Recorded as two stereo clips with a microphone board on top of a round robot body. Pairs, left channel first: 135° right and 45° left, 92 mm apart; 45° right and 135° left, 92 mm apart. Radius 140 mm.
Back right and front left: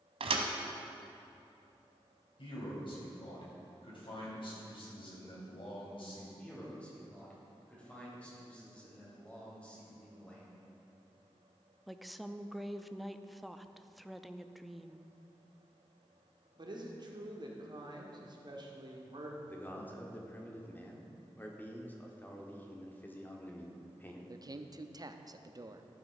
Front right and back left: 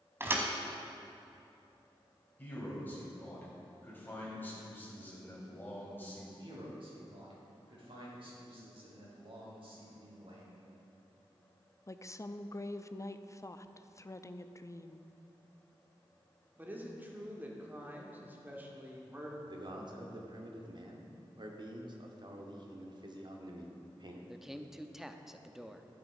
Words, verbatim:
Heroes, he thought, could find excuses in that long sea. Heroes, he thought, could find excuses in that long sea-green land. Like some grave night thought threading a dream. But is it true that crimes, especially murder... The gods of the primitive man were beings of thoroughly human physiognomy, pain. There came two taps at the door.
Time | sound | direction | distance
0.2 | a thud | 70° left | 0.8 m
2.4 | a man speaking | 110° right | 4 m
6.4 | a man speaking | 150° left | 4 m
11.9 | a woman speaking | 45° right | 0.7 m
16.6 | a man speaking | 70° left | 2 m
19.4 | a man speaking | 160° left | 1.8 m
24.3 | a man speaking | 50° left | 1.0 m